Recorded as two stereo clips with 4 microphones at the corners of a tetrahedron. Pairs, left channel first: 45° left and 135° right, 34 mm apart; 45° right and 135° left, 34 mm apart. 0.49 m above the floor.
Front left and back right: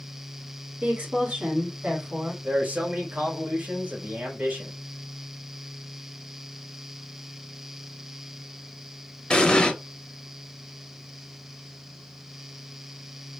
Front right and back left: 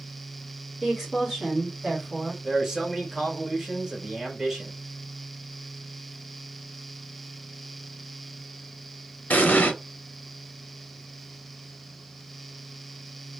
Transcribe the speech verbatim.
The expulsion, therefore... There are so many convolutions of the ambition.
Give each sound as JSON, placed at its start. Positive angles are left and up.
{"t": 0.8, "sound": "a woman speaking", "azimuth_deg": -135, "distance_m": 1.7}
{"t": 2.4, "sound": "a man speaking", "azimuth_deg": -140, "distance_m": 1.8}
{"t": 9.3, "sound": "an explosion", "azimuth_deg": -15, "distance_m": 0.6}